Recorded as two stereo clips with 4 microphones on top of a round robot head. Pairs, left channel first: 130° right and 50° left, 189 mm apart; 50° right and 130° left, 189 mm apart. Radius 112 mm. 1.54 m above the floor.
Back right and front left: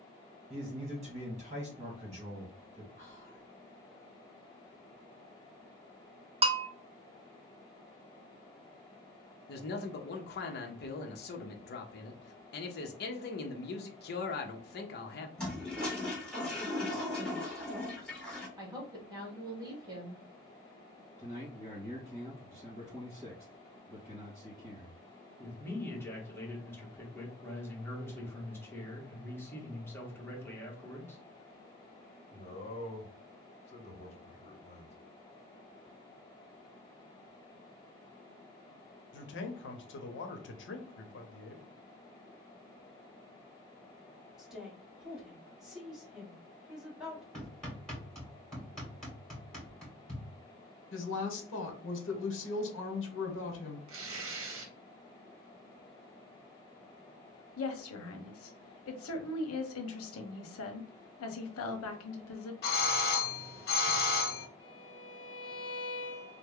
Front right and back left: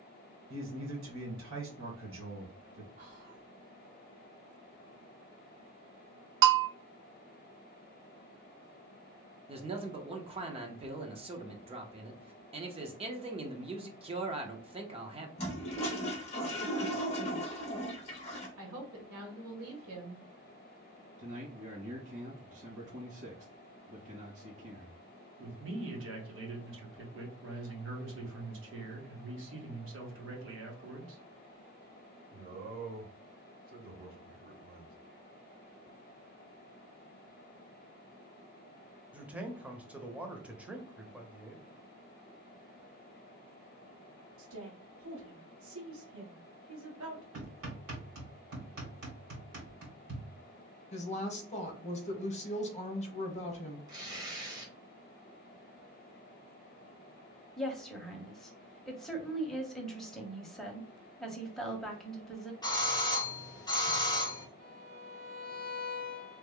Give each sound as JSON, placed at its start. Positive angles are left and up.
{"t": 0.5, "sound": "a man speaking", "azimuth_deg": 105, "distance_m": 1.3}
{"t": 3.0, "sound": "whispering", "azimuth_deg": 170, "distance_m": 1.6}
{"t": 6.4, "sound": "a bell", "azimuth_deg": 110, "distance_m": 0.5}
{"t": 9.5, "sound": "a man speaking", "azimuth_deg": -165, "distance_m": 0.7}
{"t": 15.4, "sound": "a toilet flushing", "azimuth_deg": -50, "distance_m": 0.8}
{"t": 18.6, "sound": "a woman speaking", "azimuth_deg": 120, "distance_m": 1.5}
{"t": 21.2, "sound": "a man speaking", "azimuth_deg": 110, "distance_m": 1.8}
{"t": 25.4, "sound": "a man speaking", "azimuth_deg": 150, "distance_m": 1.2}
{"t": 32.3, "sound": "a man speaking", "azimuth_deg": 170, "distance_m": 1.2}
{"t": 39.1, "sound": "a man speaking", "azimuth_deg": -145, "distance_m": 0.8}
{"t": 44.4, "sound": "a woman speaking", "azimuth_deg": 135, "distance_m": 1.3}
{"t": 47.3, "sound": "hammering", "azimuth_deg": 145, "distance_m": 2.0}
{"t": 50.9, "sound": "a woman speaking", "azimuth_deg": -105, "distance_m": 1.0}
{"t": 53.9, "sound": "tearing paper", "azimuth_deg": 60, "distance_m": 0.8}
{"t": 57.6, "sound": "a woman speaking", "azimuth_deg": -140, "distance_m": 0.8}
{"t": 62.6, "sound": "a doorbell", "azimuth_deg": -115, "distance_m": 1.0}
{"t": 64.6, "sound": "a violin", "azimuth_deg": 125, "distance_m": 2.5}